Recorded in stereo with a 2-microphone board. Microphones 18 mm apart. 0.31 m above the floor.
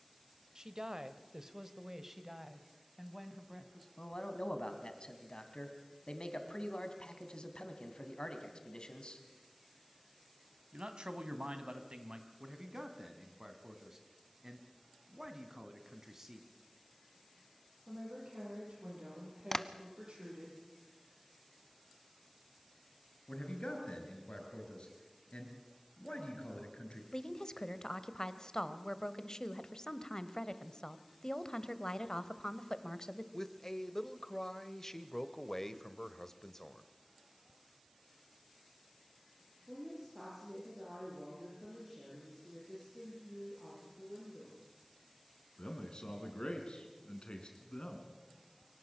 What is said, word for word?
She died. This was the way she died. And when her breath was... Oh, I don't know about that, said the doctor. They make up pretty large packages of pemmican for the Arctic expeditions. Do not trouble your mind about a thing, Mike. What have you got, then? Inquired Porthos. And why do you call it a country seat? From every carriage window, heads were protruded. What have you got, then? Inquired Porthos. And why do you call it a country? Leaving his critter to occupy the stall where Broken Shoe had for some time fretted himself, the old hunter glided off upon the footmarks of the... With a little cry, she broke away from her husband's arm. William's fascinated eye wandered from the cherries to a distant view out of the window. Then they saw the grapes and tasted them.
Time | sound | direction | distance
0.6 | a woman speaking | 35° right (ahead or behind) | 1.3 m
4.0 | a man speaking | 60° left (ahead or behind) | 3 m
10.7 | a man speaking | 60° right (ahead or behind) | 2 m
12.4 | a man speaking | 25° right (ahead or behind) | 2.5 m
17.9 | a woman speaking | 85° right | 8.5 m
19.5 | tapping | 20° left (ahead or behind) | 0.9 m
23.3 | a man speaking | 75° left (ahead or behind) | 5 m
27.1 | a woman speaking | 40° left (ahead or behind) | 1.2 m
33.3 | a man speaking | 25° left (ahead or behind) | 1.2 m
39.7 | a woman speaking | 20° right (ahead or behind) | 7 m
45.6 | a man speaking | 55° left (ahead or behind) | 4 m